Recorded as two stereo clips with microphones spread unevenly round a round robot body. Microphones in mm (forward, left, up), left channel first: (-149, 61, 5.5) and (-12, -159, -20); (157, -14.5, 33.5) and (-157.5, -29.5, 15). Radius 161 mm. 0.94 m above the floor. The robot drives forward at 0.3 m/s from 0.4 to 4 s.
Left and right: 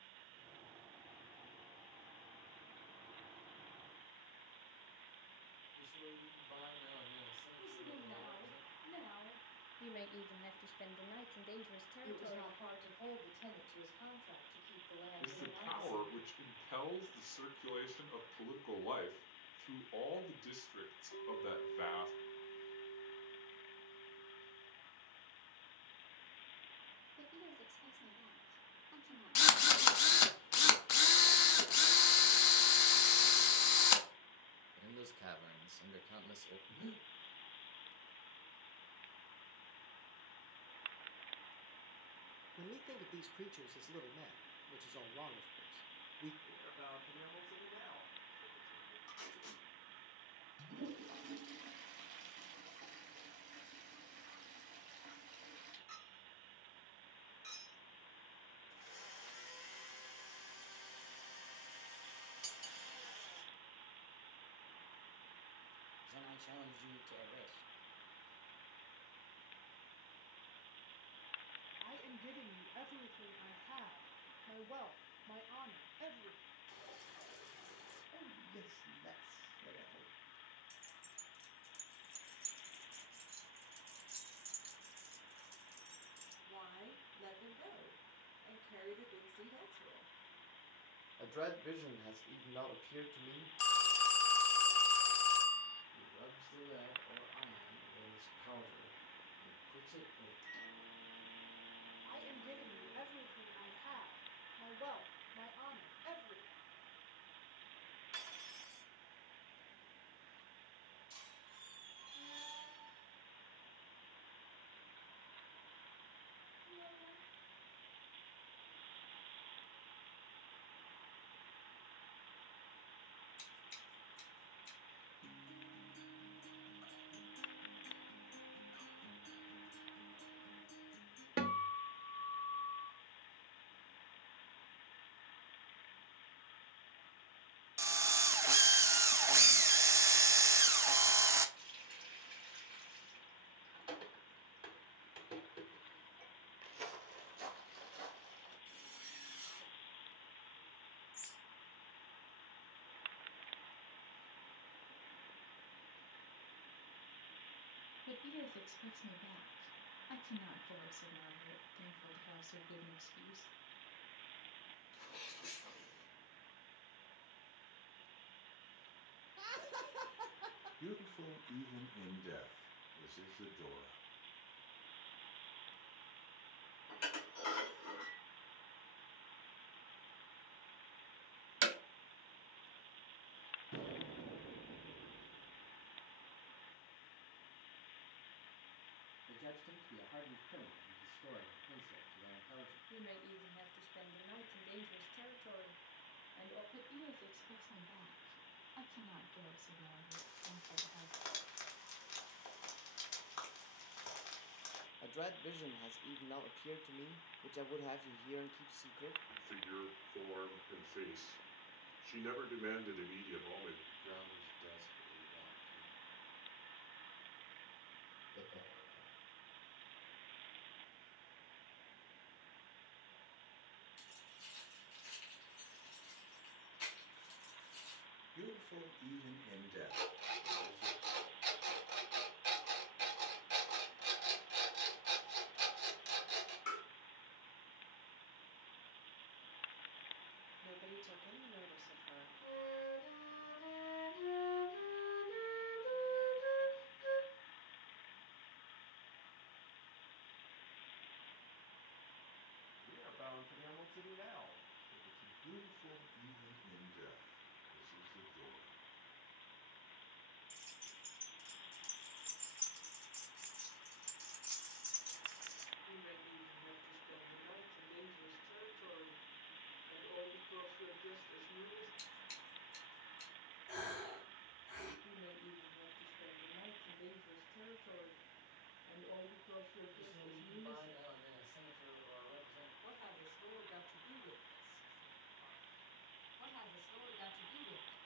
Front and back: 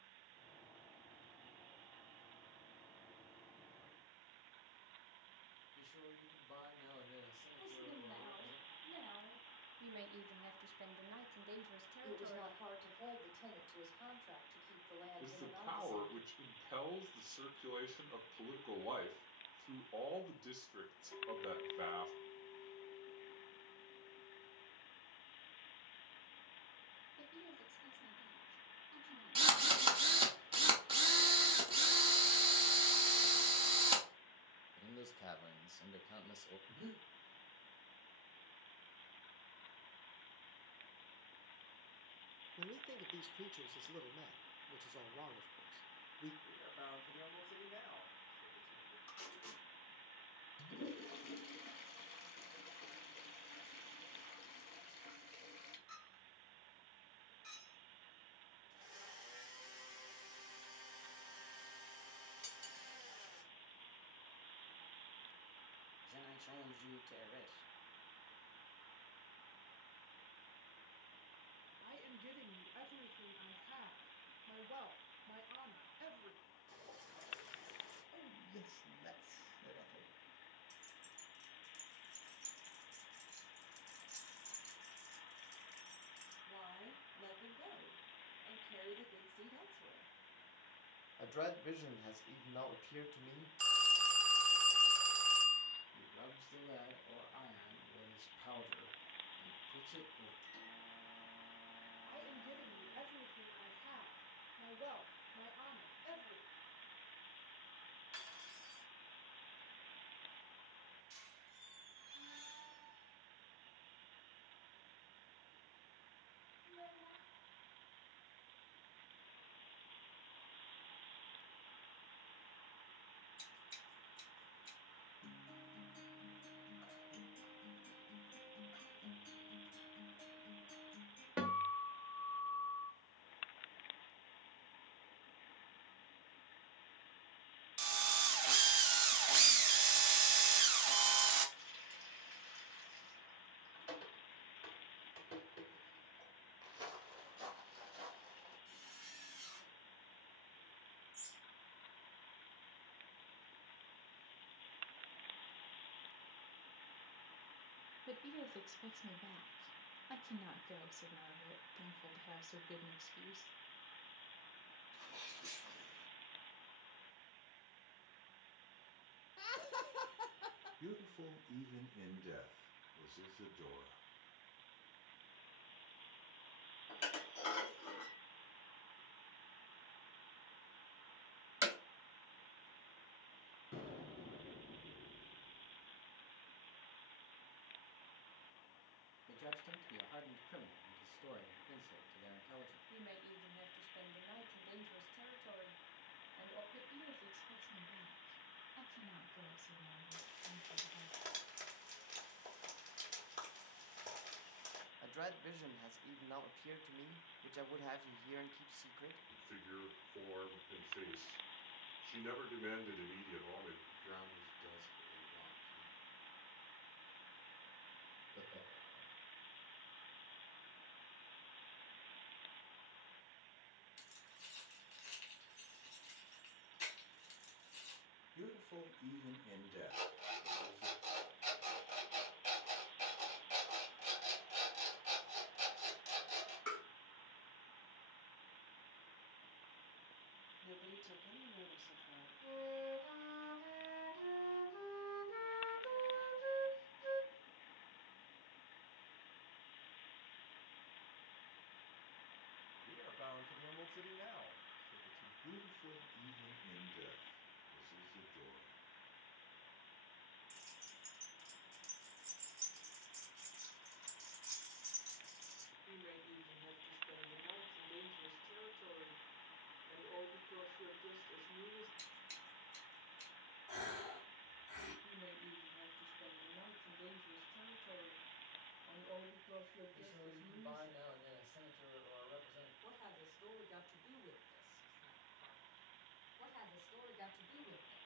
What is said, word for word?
You may even have to spend the night in dangerous It was not territory. hard to hold the tenant to his contract to keep the land Is the near power Madison. which impels the circulation of political life through all the districts of that vast The Beatles Express Me package. Action on. In those caverns, under countless oak. When we think of these creatures as little men, which is all wrong, of course, we We are bound for Miracle City now, said the tinker. Then I challenge you to a race. I am giving you everything I have. My wealth, my honor, everything. Oh, yes, let's, said Ethel. Why, let them go, and carry the good seed elsewhere. A dread vision has even now appeared to me. He rubs the lead or iron with his powder and puts it over. I am giving you everything I have. My wealth, my honor, everything. Lola. But Edith expects me back. I cannot go, said Margaret, thankful to have so good an excuse. Beautiful even in death was Isadora. They judged him to be a hardened criminal and his story an insult to their intelligence. You may even have to spend the night in dangerous territory. And all- But Edith expects me back. I cannot go, said Margaret, thankful to have. A dread vision has even now appeared to me, which I would have you hear and keep secret. Figure, form, and face. She never demanded immediate homage. The ground was desperately rocky. Beautiful even in death. Nobody took any notice of her. We are bound for the Emerald City now, said the tinker. Beautiful even in death was Isadora. You may even have to spend the night in dangerous territory. And all because you're just as rude as... You may even have to spend the night in dangerous territory. And all because you're just as rude as... by uh, a senator or a representative. What had this story got to do with this? Senator Parker. What had this story got to do with this?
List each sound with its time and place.
5.8 s a man speaking: 95° left, 1.7 m
7.6 s a woman speaking: 105° left, 1.8 m
9.8 s a woman speaking: 175° left, 0.8 m
12.0 s a woman speaking: 100° left, 3 m
15.2 s a man speaking: 105° left, 1.0 m
21.1 s a clink: 115° left, 1.8 m
27.2 s a woman speaking: 135° right, 2 m
29.4 s a drill: 105° left, 0.5 m
34.8 s a man speaking: 80° right, 0.7 m
36.7 s breathing: 120° left, 2 m
42.6 s a man speaking: 125° right, 0.6 m
46.4 s a man speaking: 65° left, 2 m
49.1 s tape being pulled: 85° left, 2 m
50.6 s a toilet flushing: 15° right, 0.8 m
55.9 s a clink: 140° right, 2 m
58.7 s a blender: 105° left, 1.2 m
62.4 s cutlery clinking: 120° right, 2.0 m
66.1 s a man speaking: 90° right, 1.0 m
71.8 s a woman speaking: 120° right, 0.9 m
76.7 s dripping: 115° left, 1.8 m
78.1 s a man speaking: 55° left, 0.9 m
80.7 s keys jangling: 130° right, 0.9 m
86.5 s a woman speaking: 95° right, 1.3 m
91.2 s a man speaking: 25° left, 0.8 m
93.6 s a phone ringing: 130° left, 0.6 m
95.9 s a man speaking: 65° left, 0.9 m
100.4 s a microwave: 125° left, 1.4 m
102.0 s a woman speaking: 115° right, 1.6 m
108.1 s cutlery clinking: 135° right, 2 m
111.1 s a squeak: 130° right, 1.8 m
116.7 s a child speaking: 100° left, 2.5 m
123.4 s scissors: 110° left, 2 m
125.2 s a guitar: 100° left, 3 m
131.4 s a guitar: 90° right, 0.7 m
137.8 s a drill: 140° right, 0.6 m
141.6 s a running tap: 130° right, 2 m
146.6 s footsteps: 110° right, 1.0 m; by 148.6 s 105° right, 1.8 m
148.7 s a zipper: 140° right, 2 m
151.1 s a bird: 135° left, 1.2 m
158.1 s a woman speaking: 95° left, 0.7 m
164.9 s a sneeze: 105° left, 2 m
169.4 s laughter: 55° right, 0.5 m
170.8 s a man speaking: 165° right, 0.9 m
176.9 s dishes clattering: 75° left, 1.5 m
181.6 s hammering: 95° right, 1.0 m
183.7 s an explosion: 70° left, 1.8 m
189.3 s a man speaking: 50° left, 1.0 m
192.9 s a woman speaking: 170° left, 1.2 m
196.7 s a woman speaking: 130° right, 2.5 m
200.1 s frying: 115° left, 1.2 m
205.0 s a man speaking: 170° right, 0.6 m
209.3 s a man speaking: 135° right, 2.5 m
213.9 s a man speaking: 140° right, 2 m
218.3 s laughter: 95° left, 1.3 m
224.0 s keys jangling: 75° left, 1.6 m
228.3 s a man speaking: 105° right, 1.5 m
229.9 s an alarm clock: 110° right, 1.8 m
236.7 s tapping: 90° left, 2.5 m
240.6 s a woman speaking: 105° right, 1.8 m
242.4 s a flute: 175° left, 1.5 m
252.8 s a man speaking: 10° left, 0.9 m
255.4 s a man speaking: 70° left, 1.8 m
260.5 s keys jangling: 140° right, 2.5 m
265.9 s a woman speaking: 105° left, 3 m
272.0 s scissors: 130° left, 1.5 m
273.7 s a gasp: 105° left, 2.5 m
275.0 s a woman speaking: 125° left, 1.4 m
279.9 s a man speaking: 105° left, 3 m
282.8 s a woman speaking: 105° left, 2 m
286.4 s a woman speaking: 115° left, 2.5 m